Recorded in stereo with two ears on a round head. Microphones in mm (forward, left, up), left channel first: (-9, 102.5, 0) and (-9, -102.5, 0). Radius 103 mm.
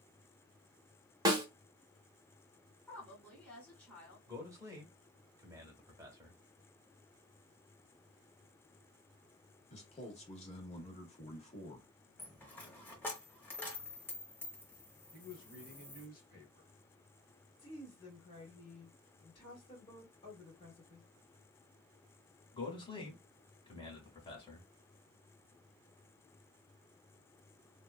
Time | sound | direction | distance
1.2 | a snare drum | 15° right (ahead or behind) | 0.6 m
2.9 | a woman speaking | 5° left (ahead or behind) | 1.5 m
4.3 | a man speaking | 15° right (ahead or behind) | 0.9 m
9.7 | a man speaking | 30° left (ahead or behind) | 1.1 m
12.2 | a dropped coin | 10° left (ahead or behind) | 0.6 m
15.1 | a man speaking | 40° left (ahead or behind) | 1.0 m
17.6 | a woman speaking | 20° left (ahead or behind) | 1.3 m
22.5 | a man speaking | 25° left (ahead or behind) | 1.3 m